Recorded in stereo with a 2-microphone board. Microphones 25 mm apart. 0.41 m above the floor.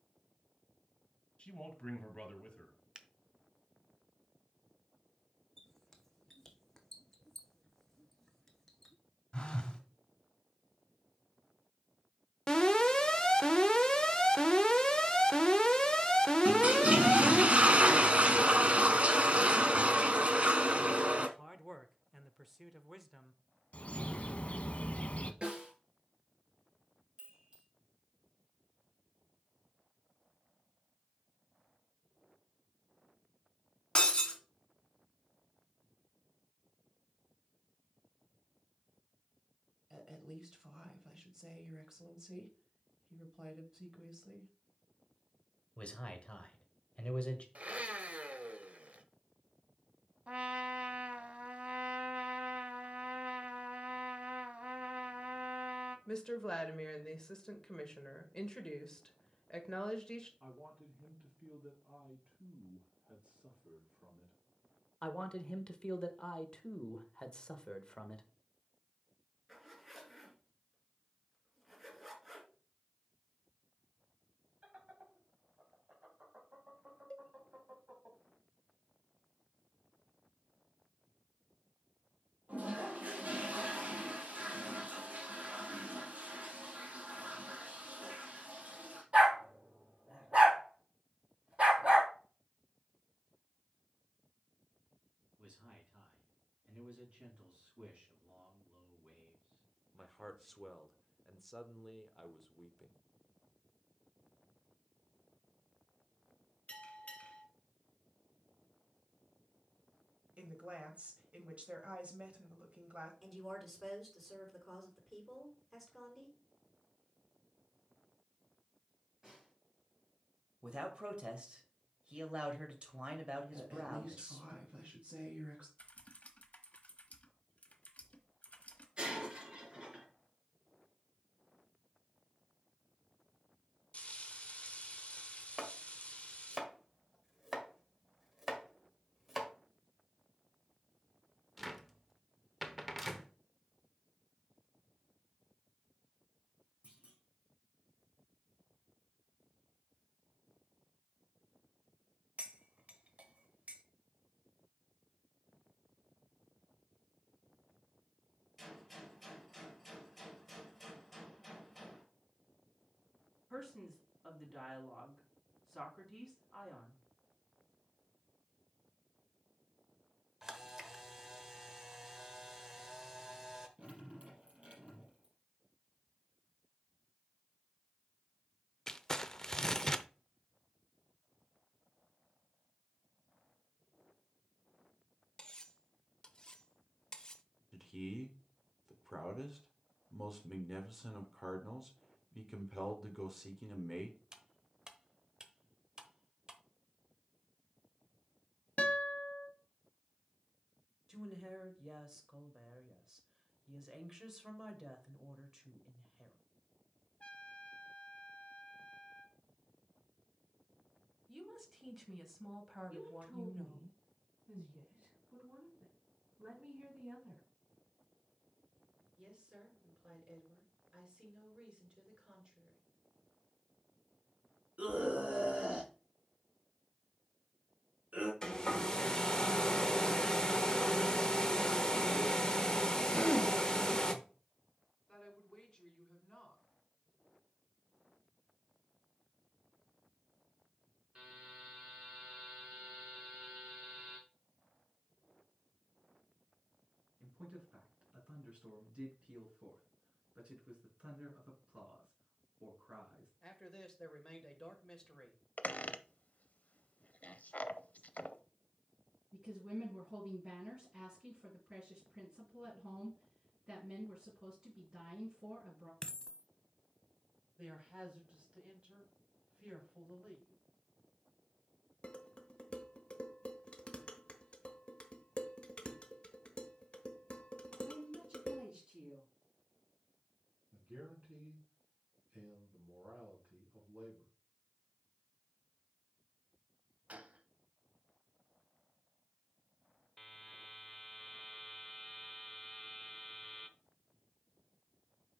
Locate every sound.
1.4 s a man speaking: 40° left (ahead or behind), 1.9 m
3.0 s a finger snap: 25° right (ahead or behind), 0.7 m
5.6 s a squeak: 10° left (ahead or behind), 0.9 m
9.3 s a phone buzzing: 40° left (ahead or behind), 1.4 m
12.5 s an alarm: 30° left (ahead or behind), 1.1 m
16.4 s a toilet flushing: 55° right (ahead or behind), 0.9 m
21.4 s a man speaking: 5° right (ahead or behind), 0.9 m
23.7 s a bird: 60° left (ahead or behind), 0.8 m
25.4 s a snare drum: 40° right (ahead or behind), 3.5 m
27.2 s a chime: 35° right (ahead or behind), 3 m
34.0 s breaking glass: 35° left (ahead or behind), 1.7 m
39.9 s a woman speaking: 20° right (ahead or behind), 2 m
45.8 s a man speaking: 50° left (ahead or behind), 1.6 m
47.5 s a blender: 65° right (ahead or behind), 0.8 m
50.3 s a trumpet: 55° right (ahead or behind), 0.8 m
56.1 s a woman speaking: 25° left (ahead or behind), 1.5 m
60.4 s a man speaking: 40° right (ahead or behind), 4.5 m
65.0 s a man speaking: 35° left (ahead or behind), 1.1 m
69.5 s a zipper: 5° right (ahead or behind), 3 m
74.6 s laughter: 65° right (ahead or behind), 2 m
77.1 s a cowbell: 40° left (ahead or behind), 0.8 m
82.5 s a toilet flushing: 85° right, 3 m
89.1 s a dog barking: 55° right (ahead or behind), 3.5 m
95.4 s a man speaking: 50° right (ahead or behind), 4.5 m
99.9 s a man speaking: 5° left (ahead or behind), 0.9 m
106.7 s a bell: 50° left (ahead or behind), 2 m
110.4 s a woman speaking: 55° right (ahead or behind), 2.5 m
113.2 s a woman speaking: 5° right (ahead or behind), 5 m
119.2 s a snare drum: 20° right (ahead or behind), 5 m
120.6 s a man speaking: 40° right (ahead or behind), 2 m
123.5 s a woman speaking: 55° right (ahead or behind), 5 m
125.8 s typing on a keyboard: 65° left (ahead or behind), 1.2 m
129.0 s breaking glass: 40° right (ahead or behind), 3.5 m
133.9 s frying: 50° left (ahead or behind), 1.8 m
135.6 s chopping: 10° right (ahead or behind), 1.7 m
141.6 s a cupboard door: centre (ahead or behind), 0.9 m
146.8 s a clunk: 55° right (ahead or behind), 4.5 m
152.4 s cutlery clinking: 60° right (ahead or behind), 0.9 m
158.6 s a gunshot: centre (ahead or behind), 4.5 m
163.5 s a man speaking: 5° right (ahead or behind), 3.5 m
170.4 s a camera shutter: 15° right (ahead or behind), 1.3 m
173.8 s dripping: 50° right (ahead or behind), 5.5 m
178.9 s crumpling: 25° left (ahead or behind), 0.5 m
185.4 s cutlery clinking: 30° left (ahead or behind), 0.7 m
187.7 s a man speaking: 5° right (ahead or behind), 1.2 m
194.3 s cutlery clinking: 30° right (ahead or behind), 0.9 m
198.8 s a guitar: 65° left (ahead or behind), 1.0 m
201.1 s a woman speaking: 20° right (ahead or behind), 1.9 m
207.2 s a trumpet: 45° left (ahead or behind), 2 m
211.3 s a woman speaking: 10° right (ahead or behind), 1.9 m
212.9 s a woman speaking: 60° right (ahead or behind), 5 m
219.2 s a woman speaking: 40° right (ahead or behind), 4.5 m
224.8 s a scream: 70° right (ahead or behind), 4 m
228.4 s a hair dryer: 30° left (ahead or behind), 1.1 m
233.1 s throat clearing: 65° left (ahead or behind), 0.9 m
235.1 s a woman speaking: 20° left (ahead or behind), 3 m
241.2 s a buzzer: 35° right (ahead or behind), 5.5 m
247.2 s a man speaking: 50° right (ahead or behind), 4 m
253.4 s a man speaking: 25° left (ahead or behind), 1.8 m
255.6 s a squeak: 80° left, 0.5 m
259.3 s a woman speaking: 35° right (ahead or behind), 4.5 m
266.0 s a dropped coin: 30° left (ahead or behind), 0.8 m
267.6 s a man speaking: 45° right (ahead or behind), 2.5 m
272.0 s dishes clattering: 45° left (ahead or behind), 1.2 m
277.8 s a woman speaking: 40° right (ahead or behind), 5.5 m
280.7 s a man speaking: 65° right (ahead or behind), 3 m
287.1 s a gunshot: 75° right (ahead or behind), 0.8 m
290.2 s a buzzer: 10° left (ahead or behind), 0.7 m